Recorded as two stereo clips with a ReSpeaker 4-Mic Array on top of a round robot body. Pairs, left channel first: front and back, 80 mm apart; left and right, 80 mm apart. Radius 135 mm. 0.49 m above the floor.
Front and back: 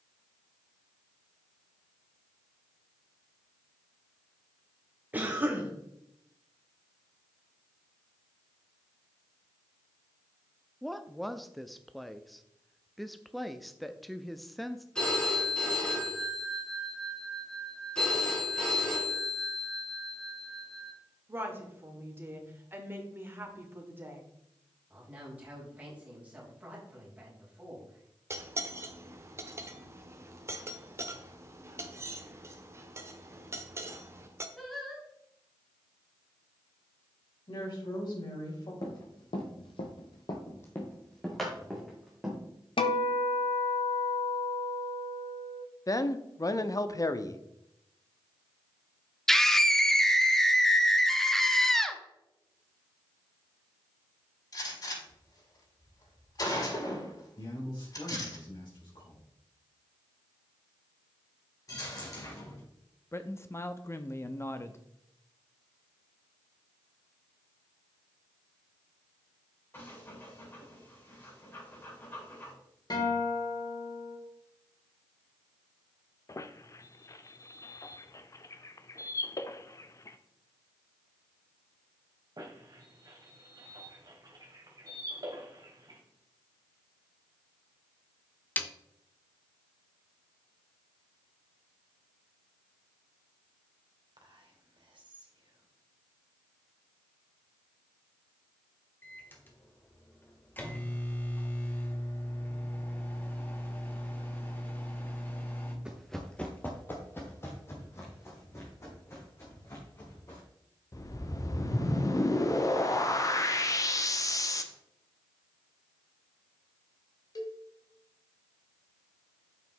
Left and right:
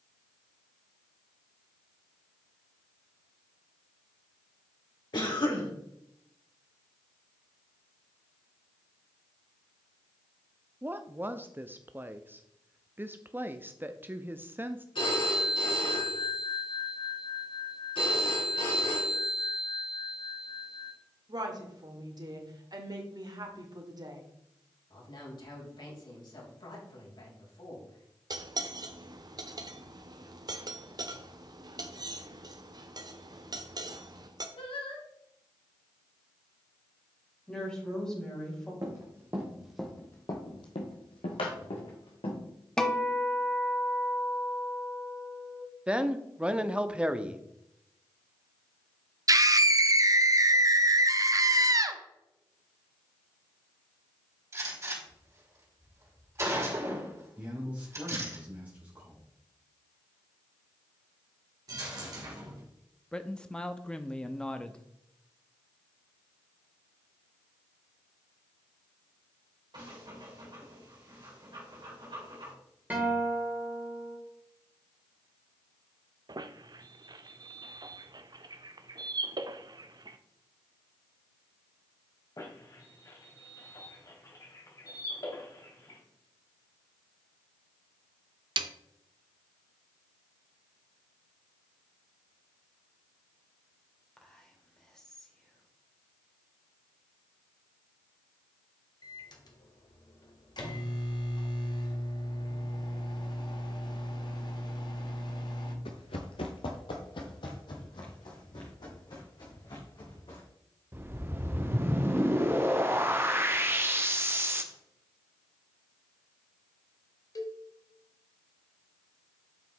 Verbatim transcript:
What was this place? This place that to his sense Write it for me, dear, and make me happy for the day. I've known Toad fancy himself frightfully bad before. Nurse Rosemary fo- Then run and help Harry. The animal sprang at his master's call. Breton smiled grimly and nodded.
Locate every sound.
5.1 s a cough: 110° left, 3 m
10.8 s a woman speaking: 90° right, 0.7 m
14.9 s a phone ringing: 80° left, 4 m
21.3 s a woman speaking: 120° right, 1.9 m
24.9 s a man speaking: 110° left, 4 m
28.3 s cutlery clinking: 125° right, 1.0 m
34.6 s singing: 90° left, 2 m
37.5 s a woman speaking: 10° left, 4 m
38.8 s running footsteps: 35° right, 2 m; by 42.4 s 100° left, 3.5 m
42.8 s a guitar: 10° left, 0.8 m
45.9 s a man speaking: 20° right, 0.9 m
49.3 s a scream: 85° right, 1.0 m
54.5 s a gunshot: 35° right, 5.5 m
57.4 s a man speaking: 20° right, 3.5 m
61.7 s a dropped coin: 45° right, 3 m
63.1 s a man speaking: 20° left, 0.8 m
69.7 s breathing: 60° right, 3.5 m
72.9 s a guitar: 25° right, 3 m
76.3 s a squeak: 50° right, 0.6 m
82.4 s a squeak: 140° left, 1.9 m
88.6 s a snare drum: 70° right, 0.6 m
94.2 s whispering: 170° left, 2.5 m
99.0 s a microwave: 65° left, 1.8 m
105.8 s running footsteps: 100° left, 0.6 m; by 110.4 s 55° left, 4 m
110.9 s a whoosh: 35° right, 1.0 m
117.3 s a cowbell: 40° left, 1.3 m